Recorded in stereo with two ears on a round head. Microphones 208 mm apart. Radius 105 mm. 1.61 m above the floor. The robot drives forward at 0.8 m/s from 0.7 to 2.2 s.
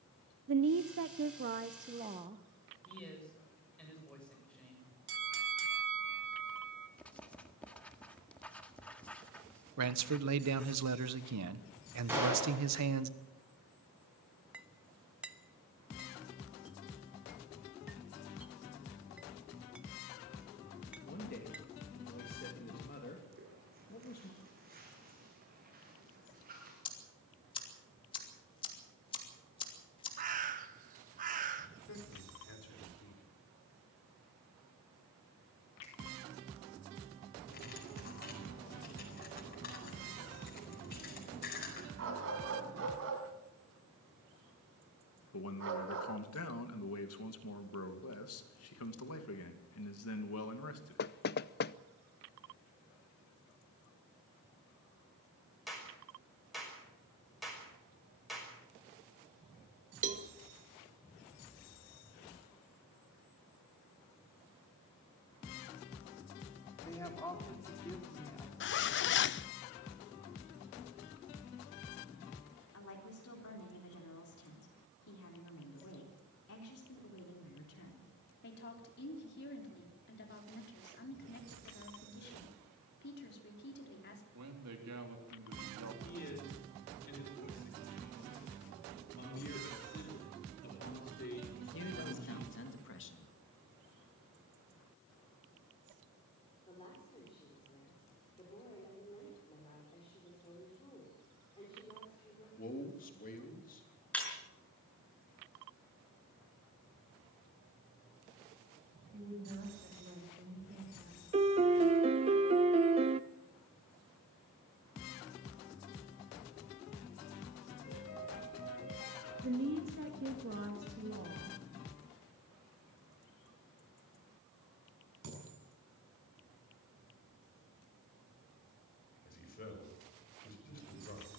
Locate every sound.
0.5 s a woman speaking: 60° right (ahead or behind), 0.7 m; by 2.4 s 25° right (ahead or behind), 1.3 m
2.9 s a man speaking: 5° left (ahead or behind), 7.5 m
5.1 s a bell: 50° right (ahead or behind), 2 m
7.0 s writing: 5° left (ahead or behind), 1.6 m
9.8 s a man speaking: 85° right, 1.1 m
12.1 s a gunshot: 10° right (ahead or behind), 9.5 m
14.5 s a clink: 5° right (ahead or behind), 1.1 m
21.0 s a man speaking: 45° left (ahead or behind), 2.5 m
23.3 s footsteps: 45° right (ahead or behind), 4.5 m; by 26.8 s 40° right (ahead or behind), 8 m
26.9 s ticking: 25° left (ahead or behind), 3 m
30.2 s a bird: 35° right (ahead or behind), 1.2 m
31.9 s a man speaking: 65° left (ahead or behind), 4.5 m
35.8 s a finger snap: 25° left (ahead or behind), 4.5 m
37.5 s cutlery clinking: 40° left (ahead or behind), 4.5 m
42.0 s a dog barking: 60° right (ahead or behind), 4.5 m
45.3 s a man speaking: 70° left (ahead or behind), 2.5 m
51.0 s knocking: 45° left (ahead or behind), 0.6 m
55.7 s a clap: centre (ahead or behind), 5.5 m
60.0 s a cowbell: 35° right (ahead or behind), 1.3 m
66.8 s a woman speaking: 15° left (ahead or behind), 4 m
68.6 s a zipper: 50° left (ahead or behind), 0.5 m
72.7 s a woman speaking: 65° left (ahead or behind), 4 m
78.4 s a woman speaking: 50° left (ahead or behind), 4 m
84.3 s a man speaking: 85° right, 4 m
86.0 s a man speaking: 40° left (ahead or behind), 5.5 m
91.7 s a man speaking: 60° left (ahead or behind), 2.5 m
96.7 s a woman speaking: 25° left (ahead or behind), 5 m
102.6 s a man speaking: 35° left (ahead or behind), 3 m
104.1 s breaking glass: 5° left (ahead or behind), 6.5 m
109.1 s a woman speaking: 35° right (ahead or behind), 4 m
111.3 s a piano: 25° right (ahead or behind), 0.6 m
117.8 s a piano: 85° left, 7.5 m
119.4 s a woman speaking: 45° right (ahead or behind), 2 m
125.2 s a dropped coin: 70° right (ahead or behind), 6.5 m
129.2 s a man speaking: 40° left (ahead or behind), 6.5 m